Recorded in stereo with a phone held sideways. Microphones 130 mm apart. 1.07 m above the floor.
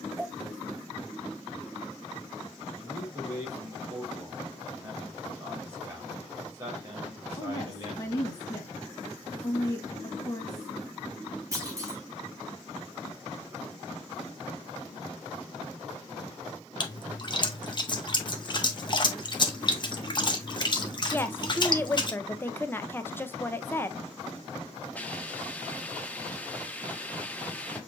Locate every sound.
0.2 s a pop: 5° right (ahead or behind), 3 m
2.8 s a man speaking: 25° right (ahead or behind), 2.5 m
7.4 s a woman speaking: 30° left (ahead or behind), 1.5 m
11.5 s a clunk: 25° right (ahead or behind), 1.7 m
16.8 s a splash: 35° left (ahead or behind), 0.8 m
21.1 s a woman speaking: 15° left (ahead or behind), 0.6 m
24.9 s a hiss: 10° left (ahead or behind), 0.9 m